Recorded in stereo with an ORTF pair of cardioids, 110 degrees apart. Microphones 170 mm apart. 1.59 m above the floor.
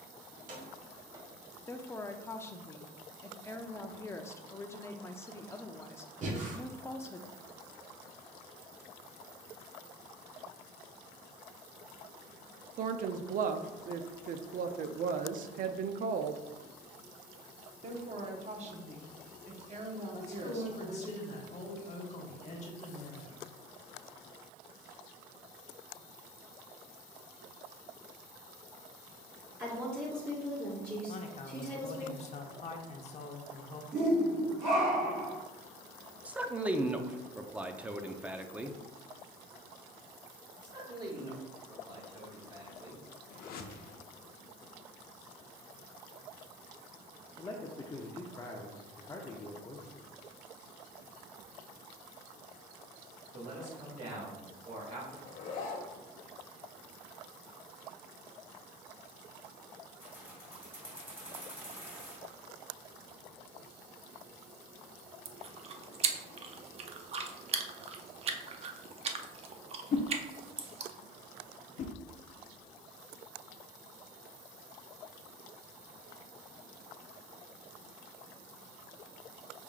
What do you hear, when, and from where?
0.3 s keys jangling: 55° right, 1.5 m; by 1.6 s 5° right, 1.1 m
1.7 s a woman speaking: 15° left, 0.5 m
6.2 s breathing: 50° right, 1.2 m
12.8 s a woman speaking: 55° right, 0.5 m
17.8 s a woman speaking: 40° right, 1.2 m
20.1 s a woman speaking: 45° left, 1.4 m
29.6 s a woman speaking: 15° right, 1.5 m
31.1 s a man speaking: 40° left, 0.9 m
33.9 s a shout: 40° right, 1.9 m
36.2 s a man speaking: 10° right, 0.5 m
40.6 s a man speaking: 25° right, 1.8 m
43.3 s a whoosh: 65° left, 0.6 m
47.4 s a man speaking: 20° left, 0.6 m
53.3 s a man speaking: 45° right, 2.5 m
55.2 s a zipper: 60° left, 1.1 m
60.0 s keys jangling: 15° right, 2 m
65.2 s chewing: 35° right, 0.6 m
69.9 s a whoosh: 50° left, 0.6 m